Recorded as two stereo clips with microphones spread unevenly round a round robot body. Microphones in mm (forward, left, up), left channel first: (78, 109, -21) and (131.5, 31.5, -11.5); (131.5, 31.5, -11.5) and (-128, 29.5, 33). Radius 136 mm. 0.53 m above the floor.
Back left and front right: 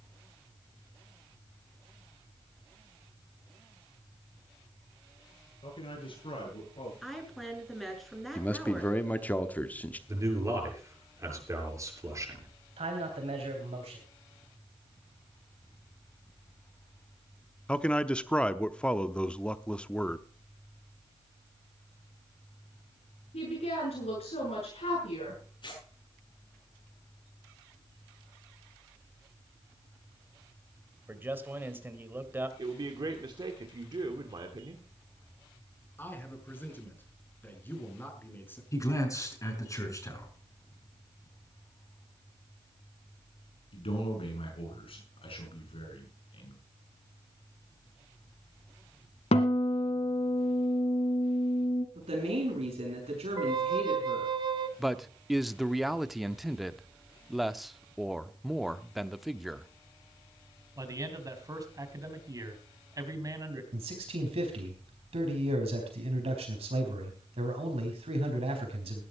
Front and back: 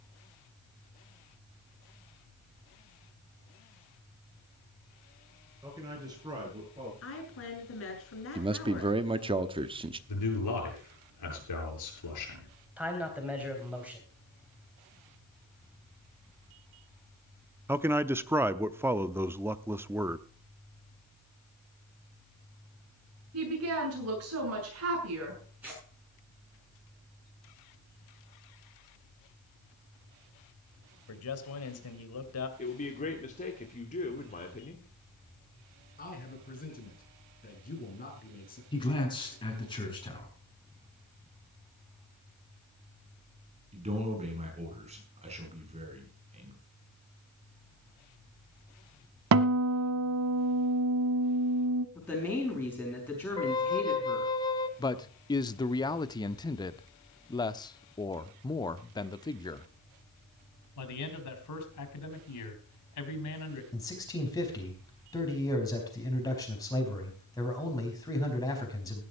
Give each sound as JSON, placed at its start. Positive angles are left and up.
{"t": 5.6, "sound": "a man speaking", "azimuth_deg": 100, "distance_m": 9.0}
{"t": 7.0, "sound": "a woman speaking", "azimuth_deg": 35, "distance_m": 6.5}
{"t": 8.3, "sound": "a man speaking", "azimuth_deg": 115, "distance_m": 0.9}
{"t": 10.1, "sound": "a man speaking", "azimuth_deg": 0, "distance_m": 7.5}
{"t": 12.8, "sound": "a man speaking", "azimuth_deg": -90, "distance_m": 3.5}
{"t": 17.7, "sound": "a man speaking", "azimuth_deg": 90, "distance_m": 0.6}
{"t": 23.3, "sound": "a woman speaking", "azimuth_deg": 150, "distance_m": 8.0}
{"t": 25.6, "sound": "tearing paper", "azimuth_deg": 95, "distance_m": 8.0}
{"t": 31.1, "sound": "a man speaking", "azimuth_deg": 15, "distance_m": 2.5}
{"t": 32.6, "sound": "a man speaking", "azimuth_deg": -40, "distance_m": 1.8}
{"t": 36.0, "sound": "a man speaking", "azimuth_deg": 55, "distance_m": 5.5}
{"t": 38.7, "sound": "a man speaking", "azimuth_deg": 70, "distance_m": 6.0}
{"t": 43.7, "sound": "a man speaking", "azimuth_deg": 115, "distance_m": 6.0}
{"t": 49.3, "sound": "a guitar", "azimuth_deg": 160, "distance_m": 1.4}
{"t": 52.0, "sound": "a woman speaking", "azimuth_deg": -80, "distance_m": 5.0}
{"t": 53.4, "sound": "a flute", "azimuth_deg": -80, "distance_m": 0.5}
{"t": 54.8, "sound": "a man speaking", "azimuth_deg": 40, "distance_m": 0.8}
{"t": 60.8, "sound": "a man speaking", "azimuth_deg": -5, "distance_m": 3.5}
{"t": 63.7, "sound": "a man speaking", "azimuth_deg": -75, "distance_m": 4.0}